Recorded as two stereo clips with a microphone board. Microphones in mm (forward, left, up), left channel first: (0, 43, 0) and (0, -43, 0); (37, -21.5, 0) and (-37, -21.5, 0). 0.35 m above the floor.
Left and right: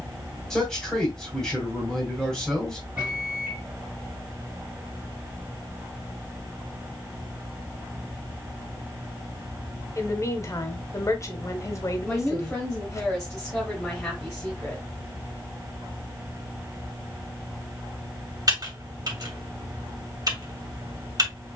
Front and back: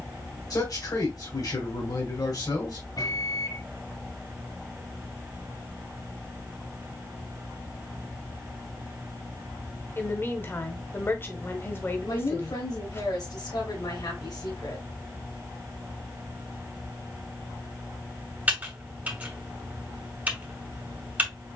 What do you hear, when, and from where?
0.5 s a man speaking: 10° left, 2.5 m
3.0 s a microwave: 15° right, 3.5 m
9.9 s a woman speaking: 50° left, 1.2 m
12.0 s a woman speaking: 15° left, 2.5 m
18.5 s typing on a keyboard: 115° right, 2 m